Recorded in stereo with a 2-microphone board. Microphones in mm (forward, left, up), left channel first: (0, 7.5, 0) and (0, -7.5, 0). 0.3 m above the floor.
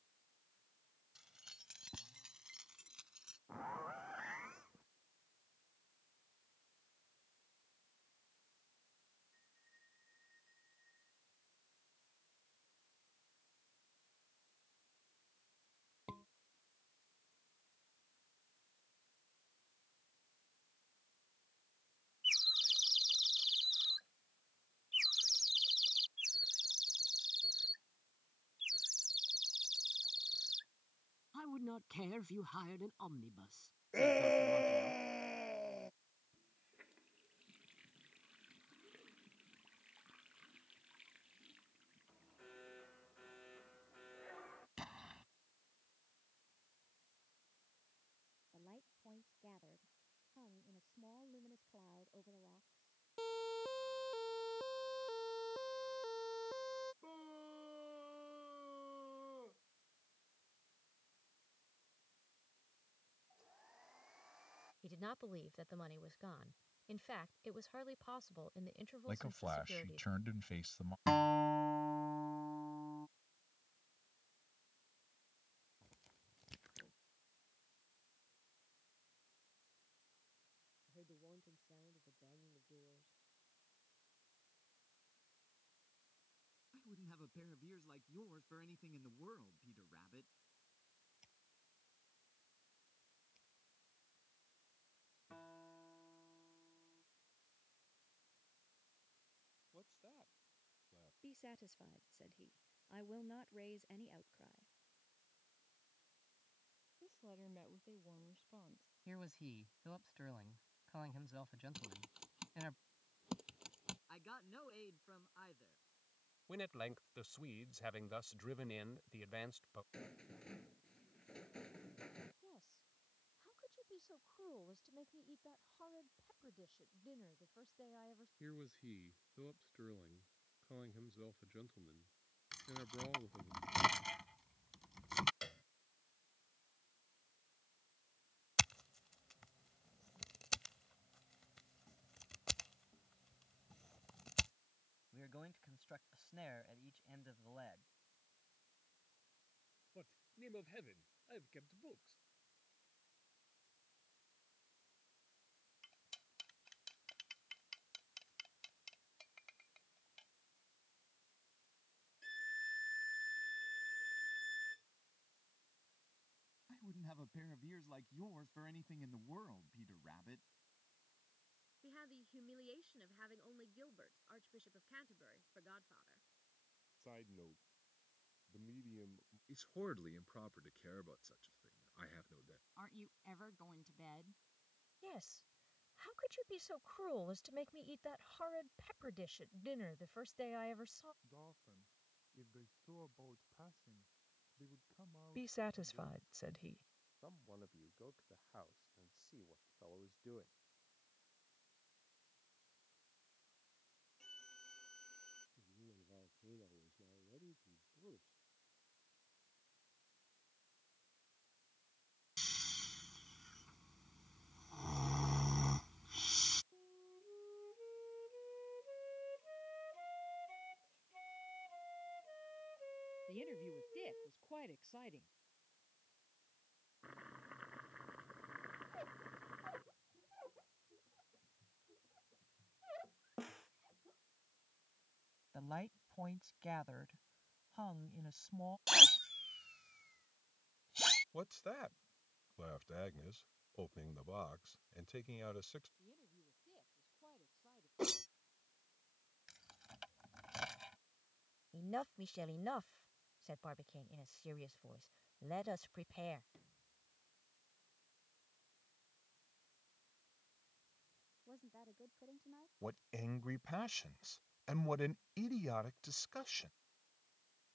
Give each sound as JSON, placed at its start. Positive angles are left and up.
{"t": 1.1, "sound": "keys jangling", "side_deg": -35}
{"t": 3.5, "sound": "a zipper", "side_deg": -80}
{"t": 9.3, "sound": "a bell", "side_deg": -15}
{"t": 16.1, "sound": "a scream", "side_deg": -70}
{"t": 22.2, "sound": "a bird", "side_deg": -10}
{"t": 26.2, "sound": "a bird", "side_deg": -40}
{"t": 31.3, "sound": "a man speaking", "side_deg": 15}
{"t": 33.9, "sound": "a shout", "side_deg": 35}
{"t": 36.3, "sound": "a running tap", "side_deg": -80}
{"t": 42.1, "sound": "an alarm", "side_deg": 35}
{"t": 44.8, "sound": "an explosion", "side_deg": -50}
{"t": 48.5, "sound": "a woman speaking", "side_deg": 0}
{"t": 53.2, "sound": "a siren", "side_deg": 5}
{"t": 57.0, "sound": "a scream", "side_deg": -60}
{"t": 63.3, "sound": "a hair dryer", "side_deg": -65}
{"t": 64.8, "sound": "a woman speaking", "side_deg": 20}
{"t": 69.1, "sound": "a man speaking", "side_deg": 30}
{"t": 71.1, "sound": "a guitar", "side_deg": -30}
{"t": 75.8, "sound": "a crack", "side_deg": -5}
{"t": 80.9, "sound": "a woman speaking", "side_deg": -75}
{"t": 86.7, "sound": "a man speaking", "side_deg": 55}
{"t": 91.2, "sound": "scissors", "side_deg": -70}
{"t": 95.3, "sound": "a guitar", "side_deg": 55}
{"t": 99.7, "sound": "a man speaking", "side_deg": -30}
{"t": 101.2, "sound": "a woman speaking", "side_deg": 25}
{"t": 107.0, "sound": "a woman speaking", "side_deg": -30}
{"t": 109.1, "sound": "a man speaking", "side_deg": -30}
{"t": 111.8, "sound": "typing on a keyboard", "side_deg": -50}
{"t": 114.1, "sound": "a man speaking", "side_deg": 60}
{"t": 116.5, "sound": "a man speaking", "side_deg": -20}
{"t": 119.9, "sound": "a rattle", "side_deg": 75}
{"t": 122.4, "sound": "a woman speaking", "side_deg": 20}
{"t": 128.4, "sound": "a man speaking", "side_deg": -45}
{"t": 132.5, "sound": "keys jangling", "side_deg": 10}
{"t": 135.4, "sound": "a piano", "side_deg": 40}
{"t": 138.6, "sound": "scissors", "side_deg": 35}
{"t": 145.1, "sound": "a man speaking", "side_deg": -50}
{"t": 149.9, "sound": "a man speaking", "side_deg": 45}
{"t": 155.8, "sound": "cutlery clinking", "side_deg": 40}
{"t": 162.2, "sound": "a violin", "side_deg": 10}
{"t": 166.7, "sound": "a man speaking", "side_deg": 55}
{"t": 171.8, "sound": "a woman speaking", "side_deg": -70}
{"t": 177.0, "sound": "a man speaking", "side_deg": -35}
{"t": 179.5, "sound": "a man speaking", "side_deg": 25}
{"t": 182.8, "sound": "a woman speaking", "side_deg": 45}
{"t": 185.0, "sound": "a woman speaking", "side_deg": -25}
{"t": 191.2, "sound": "a man speaking", "side_deg": -55}
{"t": 195.3, "sound": "a woman speaking", "side_deg": 25}
{"t": 197.2, "sound": "a man speaking", "side_deg": -35}
{"t": 204.2, "sound": "a violin", "side_deg": 60}
{"t": 205.6, "sound": "a man speaking", "side_deg": -65}
{"t": 212.4, "sound": "snoring", "side_deg": 10}
{"t": 216.7, "sound": "a flute", "side_deg": -55}
{"t": 223.3, "sound": "a woman speaking", "side_deg": 75}
{"t": 227.0, "sound": "chopping", "side_deg": -55}
{"t": 228.8, "sound": "a squeak", "side_deg": -85}
{"t": 233.4, "sound": "a snare drum", "side_deg": -25}
{"t": 235.5, "sound": "a woman speaking", "side_deg": -40}
{"t": 238.9, "sound": "a siren", "side_deg": -45}
{"t": 241.3, "sound": "a man speaking", "side_deg": -20}
{"t": 246.0, "sound": "a woman speaking", "side_deg": 40}
{"t": 248.0, "sound": "a whoosh", "side_deg": -35}
{"t": 249.5, "sound": "keys jangling", "side_deg": -40}
{"t": 251.7, "sound": "a woman speaking", "side_deg": -25}
{"t": 256.5, "sound": "a sliding door", "side_deg": -70}
{"t": 261.5, "sound": "a woman speaking", "side_deg": -75}
{"t": 262.8, "sound": "a man speaking", "side_deg": 5}